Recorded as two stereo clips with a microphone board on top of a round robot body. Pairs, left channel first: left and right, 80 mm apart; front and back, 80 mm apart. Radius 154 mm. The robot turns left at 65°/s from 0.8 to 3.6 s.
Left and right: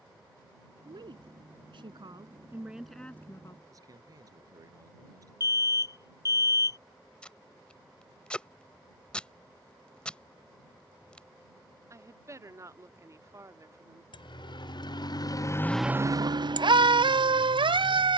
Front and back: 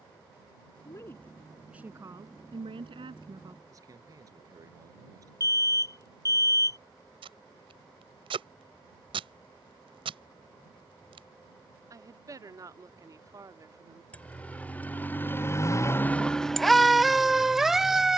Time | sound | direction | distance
0.8 | a woman speaking | 45° right | ?
3.7 | a man speaking | 135° right | ?
5.4 | an alarm | 50° left | ?
7.2 | tape being pulled | 170° left | ?
11.9 | a woman speaking | 140° right | ?
14.1 | a siren | 75° left | ?